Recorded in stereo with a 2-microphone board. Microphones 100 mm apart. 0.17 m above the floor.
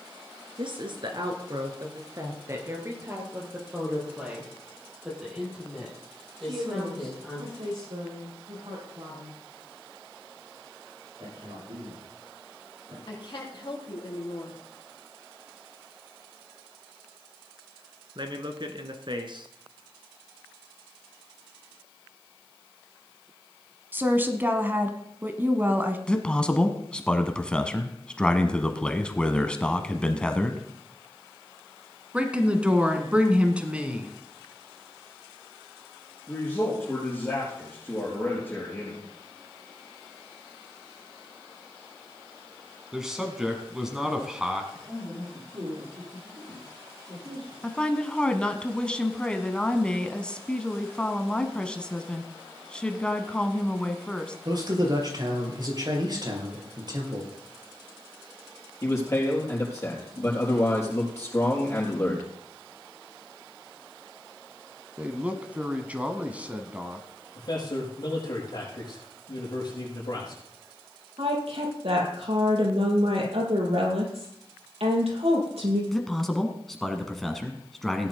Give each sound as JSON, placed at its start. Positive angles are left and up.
{"t": 0.6, "sound": "a woman speaking", "side_deg": -55, "distance_m": 2.0}
{"t": 6.4, "sound": "a woman speaking", "side_deg": -60, "distance_m": 4.0}
{"t": 11.2, "sound": "a man speaking", "side_deg": -50, "distance_m": 9.0}
{"t": 13.1, "sound": "a woman speaking", "side_deg": 45, "distance_m": 5.5}
{"t": 18.1, "sound": "a man speaking", "side_deg": -50, "distance_m": 1.6}
{"t": 23.9, "sound": "a woman speaking", "side_deg": -20, "distance_m": 1.1}
{"t": 26.1, "sound": "a man speaking", "side_deg": 10, "distance_m": 1.0}
{"t": 32.1, "sound": "a woman speaking", "side_deg": -15, "distance_m": 1.5}
{"t": 36.3, "sound": "a man speaking", "side_deg": 20, "distance_m": 5.0}
{"t": 42.9, "sound": "a man speaking", "side_deg": -5, "distance_m": 1.4}
{"t": 44.7, "sound": "a man speaking", "side_deg": -40, "distance_m": 6.5}
{"t": 47.6, "sound": "a woman speaking", "side_deg": 10, "distance_m": 1.1}
{"t": 54.5, "sound": "a man speaking", "side_deg": -45, "distance_m": 3.5}
{"t": 58.8, "sound": "a man speaking", "side_deg": 25, "distance_m": 4.0}
{"t": 65.0, "sound": "a man speaking", "side_deg": -15, "distance_m": 1.1}
{"t": 67.3, "sound": "a man speaking", "side_deg": 45, "distance_m": 6.5}
{"t": 71.2, "sound": "a woman speaking", "side_deg": -75, "distance_m": 4.5}
{"t": 75.9, "sound": "a man speaking", "side_deg": 0, "distance_m": 1.2}